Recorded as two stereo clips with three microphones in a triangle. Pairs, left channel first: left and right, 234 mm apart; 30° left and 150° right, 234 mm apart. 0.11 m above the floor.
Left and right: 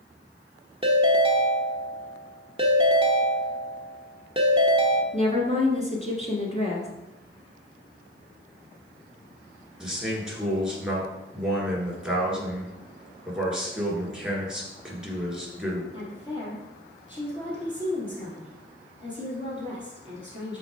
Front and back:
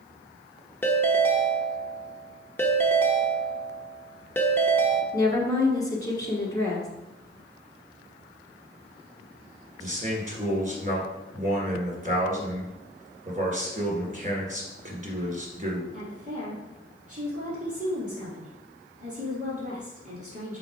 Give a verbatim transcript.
Never mind this Egyptian address. The same tools, not one in a thousand of our skilled mechanics could do as good. At the fair, she was glad to be seen in this company, as he was well dressed and a stranger.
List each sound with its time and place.
0.8 s a ringtone: 45° right, 0.8 m
5.1 s a woman speaking: 80° left, 1.5 m
9.8 s a man speaking: 175° right, 1.9 m
15.9 s a woman speaking: 160° left, 2.5 m